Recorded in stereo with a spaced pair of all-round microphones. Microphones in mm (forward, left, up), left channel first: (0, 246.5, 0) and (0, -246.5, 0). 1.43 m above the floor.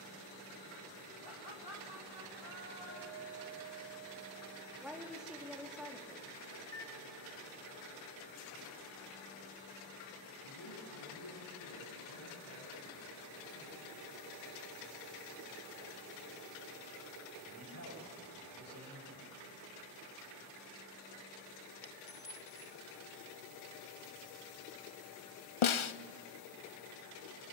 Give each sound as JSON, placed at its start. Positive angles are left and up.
{"t": 1.2, "sound": "laughter", "side_deg": -50, "distance_m": 2.5}
{"t": 2.9, "sound": "a clink", "side_deg": 25, "distance_m": 4.5}
{"t": 4.8, "sound": "a woman speaking", "side_deg": 0, "distance_m": 3.0}
{"t": 6.6, "sound": "a microwave", "side_deg": 65, "distance_m": 4.5}
{"t": 10.4, "sound": "a man speaking", "side_deg": 65, "distance_m": 9.5}
{"t": 17.4, "sound": "a man speaking", "side_deg": -35, "distance_m": 7.0}
{"t": 21.8, "sound": "a dropped coin", "side_deg": 45, "distance_m": 1.2}
{"t": 25.6, "sound": "a snare drum", "side_deg": 70, "distance_m": 0.7}